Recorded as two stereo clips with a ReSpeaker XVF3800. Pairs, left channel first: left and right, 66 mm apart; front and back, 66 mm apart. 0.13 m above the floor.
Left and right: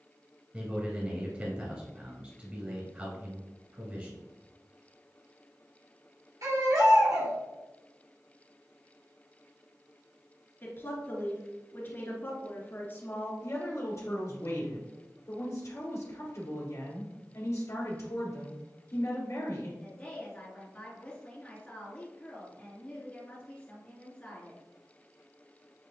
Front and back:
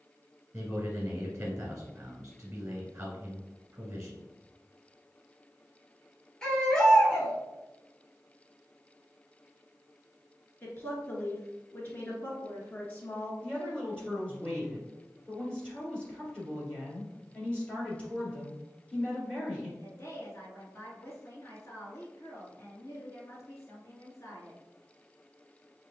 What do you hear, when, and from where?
0.5 s a man speaking: 125° right, 1.2 m
6.4 s a baby crying: 75° right, 1.7 m
10.6 s a woman speaking: 50° left, 1.5 m
13.4 s a woman speaking: 70° left, 1.7 m
19.8 s a woman speaking: 25° left, 1.9 m